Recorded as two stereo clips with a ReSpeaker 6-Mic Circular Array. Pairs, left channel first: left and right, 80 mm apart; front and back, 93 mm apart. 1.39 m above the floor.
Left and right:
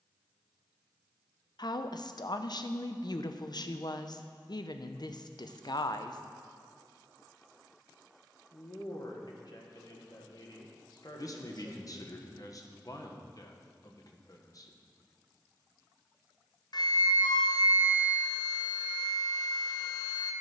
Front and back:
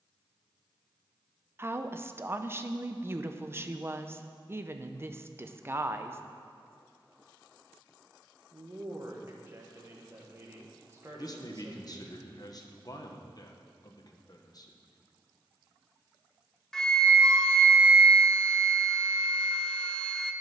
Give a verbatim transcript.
How astonishingly beautiful she was, even in this disguise. War interjected at meetings, This starting may be civil considered as the violent death of the Confederacy.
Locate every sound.
1.6 s a woman speaking: 120° left, 0.6 m
8.5 s a man speaking: 120° left, 1.5 m
11.2 s a man speaking: 45° left, 1.0 m
16.7 s a flute: 85° left, 0.6 m